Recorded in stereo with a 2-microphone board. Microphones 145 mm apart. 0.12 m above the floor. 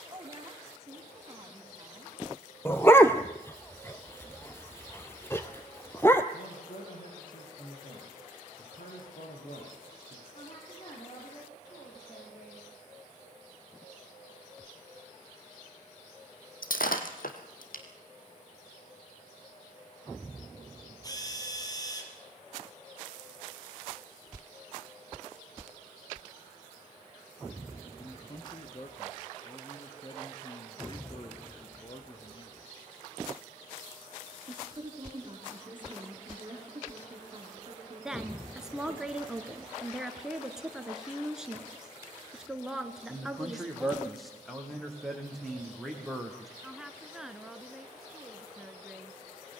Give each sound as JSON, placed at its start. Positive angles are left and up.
{"t": 0.1, "sound": "a woman speaking", "side_deg": -20, "distance_m": 6.5}
{"t": 2.6, "sound": "a dog barking", "side_deg": 15, "distance_m": 1.2}
{"t": 6.3, "sound": "a man speaking", "side_deg": 75, "distance_m": 5.0}
{"t": 10.3, "sound": "a woman speaking", "side_deg": 45, "distance_m": 5.0}
{"t": 16.6, "sound": "breaking glass", "side_deg": 75, "distance_m": 2.0}
{"t": 21.0, "sound": "a drill", "side_deg": 25, "distance_m": 3.0}
{"t": 28.0, "sound": "a man speaking", "side_deg": 35, "distance_m": 2.0}
{"t": 34.5, "sound": "a woman speaking", "side_deg": -35, "distance_m": 8.0}
{"t": 38.0, "sound": "a woman speaking", "side_deg": -5, "distance_m": 1.6}
{"t": 43.1, "sound": "a man speaking", "side_deg": 0, "distance_m": 4.5}
{"t": 46.6, "sound": "a woman speaking", "side_deg": -5, "distance_m": 1.2}